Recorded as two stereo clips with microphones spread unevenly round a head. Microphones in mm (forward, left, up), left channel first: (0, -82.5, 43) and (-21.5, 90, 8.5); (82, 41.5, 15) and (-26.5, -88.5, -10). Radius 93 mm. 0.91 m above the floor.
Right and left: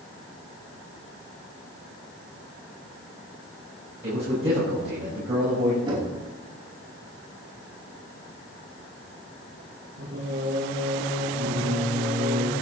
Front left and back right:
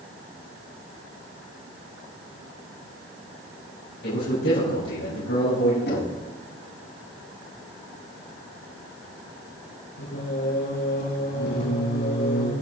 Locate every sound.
4.0 s a man speaking: 35° left, 5.5 m
5.9 s knocking: 30° left, 5 m
10.0 s singing: 50° left, 6 m